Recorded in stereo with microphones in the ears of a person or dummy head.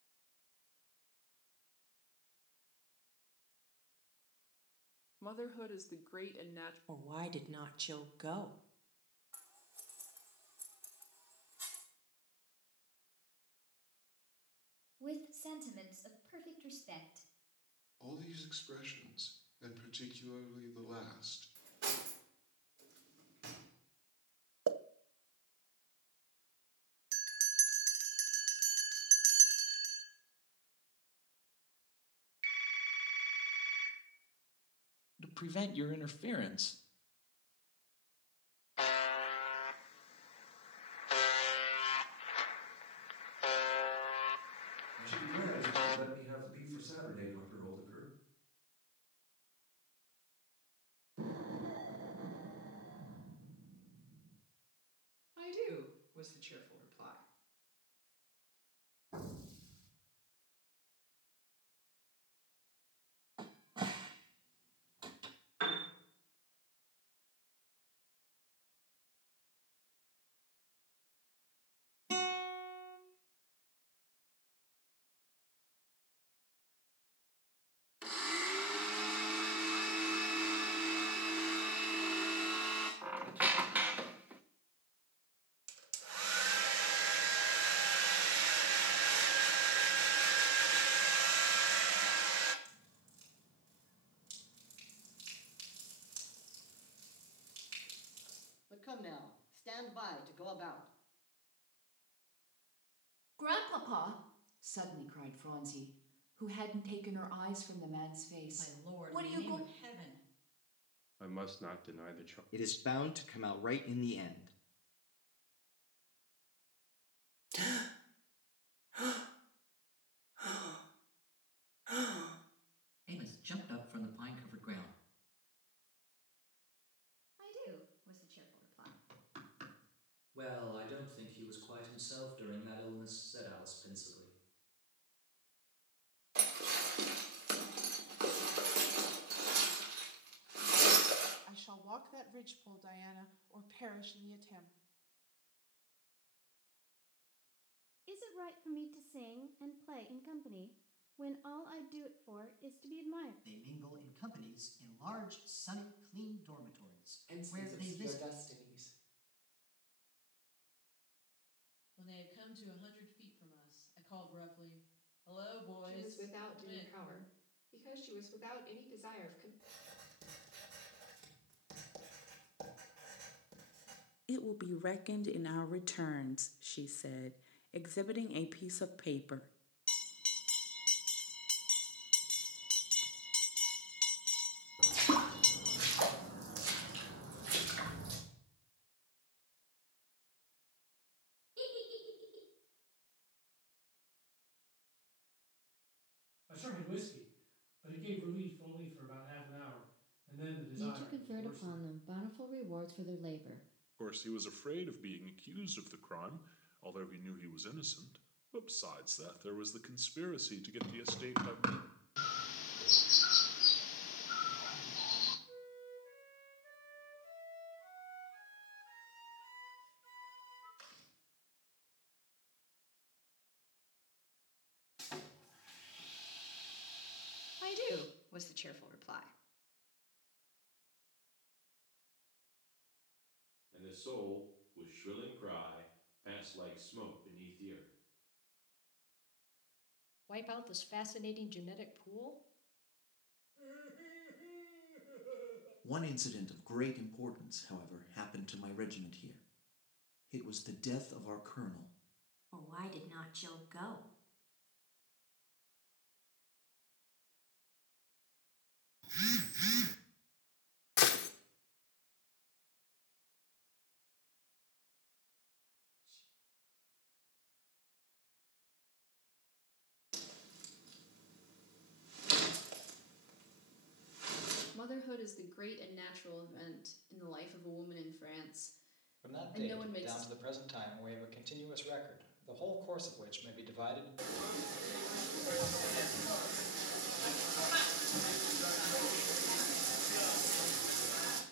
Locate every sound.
5.2 s a woman speaking: 10° left (ahead or behind), 0.6 m
6.9 s a woman speaking: 20° right (ahead or behind), 1.3 m
9.3 s scissors: 20° right (ahead or behind), 1.2 m
15.0 s a woman speaking: 45° right (ahead or behind), 2 m
18.0 s a man speaking: 5° left (ahead or behind), 4.5 m
21.6 s cutlery clinking: 60° right (ahead or behind), 3 m
24.7 s a pop: 80° right, 0.7 m
27.1 s a bell: 55° right (ahead or behind), 1.5 m
32.4 s a phone ringing: 20° right (ahead or behind), 3 m
35.2 s a man speaking: 40° left (ahead or behind), 1.2 m
38.8 s a buzzer: 40° left (ahead or behind), 0.7 m
45.0 s a man speaking: 80° right, 8.5 m
51.2 s an explosion: 75° right (ahead or behind), 1.3 m
55.4 s a woman speaking: 65° right (ahead or behind), 4.5 m
59.1 s an explosion: 20° right (ahead or behind), 7 m
63.4 s a cupboard door: 30° right (ahead or behind), 0.6 m
65.6 s a piano: 75° right (ahead or behind), 3 m
72.1 s a guitar: 10° right (ahead or behind), 6.5 m
78.0 s a blender: 10° right (ahead or behind), 2 m
83.0 s a squeak: 10° right (ahead or behind), 0.6 m
85.7 s a hair dryer: 80° right, 1.1 m
92.7 s dripping: 85° right, 7 m
98.7 s a man speaking: 10° left (ahead or behind), 3.5 m
103.4 s a woman speaking: 55° right (ahead or behind), 1.6 m
108.6 s a woman speaking: 35° right (ahead or behind), 6 m
111.2 s a man speaking: 5° left (ahead or behind), 0.8 m
112.5 s a man speaking: 60° left (ahead or behind), 0.7 m
117.5 s a gasp: 45° right (ahead or behind), 1.7 m
123.1 s a man speaking: 10° right (ahead or behind), 7.5 m
127.4 s a woman speaking: 75° right (ahead or behind), 1.4 m
128.8 s knocking: 35° right (ahead or behind), 3.5 m
130.3 s a man speaking: 85° right, 5 m
136.3 s dishes clattering: 55° right (ahead or behind), 3 m
141.5 s a woman speaking: 20° right (ahead or behind), 1.5 m
148.1 s a woman speaking: 10° right (ahead or behind), 0.7 m
153.4 s a man speaking: 5° right (ahead or behind), 7 m
157.3 s a woman speaking: 55° right (ahead or behind), 5 m
162.0 s a woman speaking: 45° left (ahead or behind), 2.5 m
165.8 s a woman speaking: 20° left (ahead or behind), 5 m
169.6 s writing: 70° right (ahead or behind), 2.5 m
174.3 s a woman speaking: 50° left (ahead or behind), 0.6 m
179.9 s a bell: 10° left (ahead or behind), 0.5 m
184.8 s footsteps: 35° right (ahead or behind), 3.5 m; by 188.2 s 60° right (ahead or behind), 5 m
191.6 s a giggle: 80° right, 7.5 m
196.5 s a man speaking: 45° right (ahead or behind), 8 m
200.8 s a woman speaking: 25° right (ahead or behind), 0.9 m
204.0 s a man speaking: 5° right (ahead or behind), 1.0 m
210.8 s knocking: 50° right (ahead or behind), 1.7 m
212.2 s a bird: 55° left (ahead or behind), 1.1 m
215.5 s a flute: 70° right (ahead or behind), 7.5 m
220.8 s chewing: 80° right, 7.5 m
225.0 s sawing: 5° right (ahead or behind), 1.6 m
227.6 s a woman speaking: 55° left (ahead or behind), 1.3 m
233.7 s a man speaking: 85° right, 3 m
240.3 s a woman speaking: 55° left (ahead or behind), 1.4 m
243.6 s laughter: 80° right, 6.5 m
245.8 s a man speaking: 80° left, 0.9 m
252.5 s a woman speaking: 20° right (ahead or behind), 3 m
259.0 s a phone buzzing: 15° right (ahead or behind), 0.6 m
261.0 s a gunshot: 60° left (ahead or behind), 0.7 m
266.0 s whispering: 65° right (ahead or behind), 5 m
270.1 s a whoosh: 65° right (ahead or behind), 2.0 m
274.7 s a woman speaking: 25° left (ahead or behind), 2.5 m
279.2 s a man speaking: 25° right (ahead or behind), 6.5 m
284.2 s frying: 70° right (ahead or behind), 2.5 m